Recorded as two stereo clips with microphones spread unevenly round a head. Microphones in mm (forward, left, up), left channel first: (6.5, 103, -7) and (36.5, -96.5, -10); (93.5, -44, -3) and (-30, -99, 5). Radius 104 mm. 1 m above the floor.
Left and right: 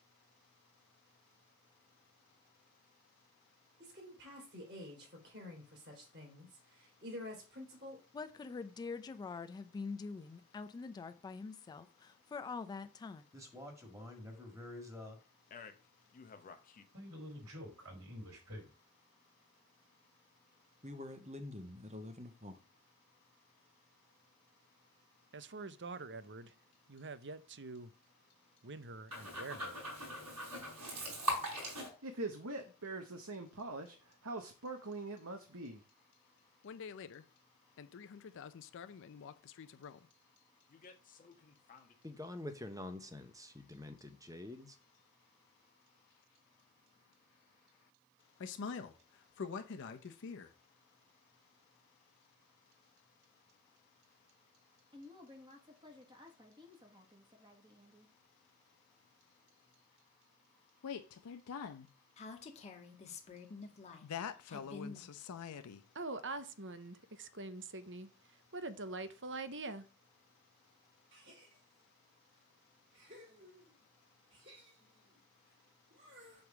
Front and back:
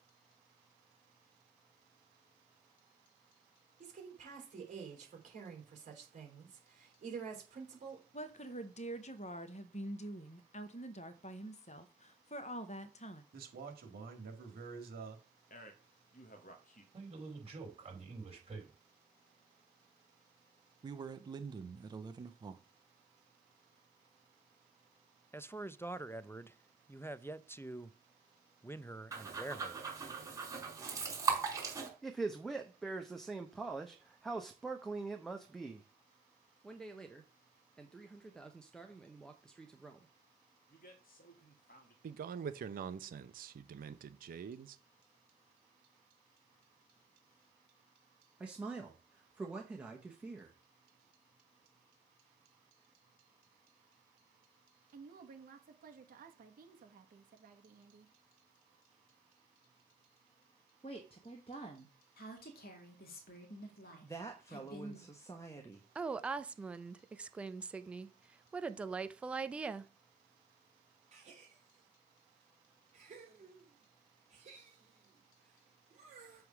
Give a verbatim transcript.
He's getting past the age for caring for such things, either as principal... What could her dear Gerard have been doing out in the dark by himself for all that time? This watch of mine never varies a... Eric, you have Rakit. I made a little joke on the English paper. We were at Linden at eleven o'clock. As for his daughter, Edward, you have yet to win her and wear her. If his wit bears the same polish, how sparkling it must be. One day later, and three hundred thousand starving men walk the streets of Rome. You get so confounded. Begone with your nonsense, you demented jades. I smile, for what had I to fear? And you will bring lots of pleasure to us by being so happy, said Raggedy Andy. Wait till they're done. How to carry this burden of life. That fellow been... in society. Oh, Asmund, exclaimed Signy. What a delightful idea.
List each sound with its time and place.
3.8 s a woman speaking: 125° right, 3.5 m
8.1 s a woman speaking: 30° left, 0.7 m
13.3 s a man speaking: 160° right, 1.9 m
15.5 s a man speaking: 50° left, 1.1 m
16.9 s a man speaking: 110° right, 4.5 m
20.8 s a man speaking: 115° right, 0.8 m
25.3 s a man speaking: 50° right, 0.6 m
29.1 s breathing: 95° right, 4.5 m
32.0 s a man speaking: 65° right, 0.8 m
36.6 s a man speaking: 105° left, 0.7 m
40.7 s a man speaking: 50° left, 1.8 m
42.0 s a man speaking: 155° right, 0.7 m
48.4 s a man speaking: 120° left, 1.1 m
54.9 s a woman speaking: 150° right, 1.4 m
60.8 s a woman speaking: 85° left, 0.8 m
62.2 s a woman speaking: 40° left, 1.8 m
64.0 s a woman speaking: 100° left, 0.9 m
66.0 s a woman speaking: 75° right, 0.7 m
71.1 s a gasp: 120° right, 4 m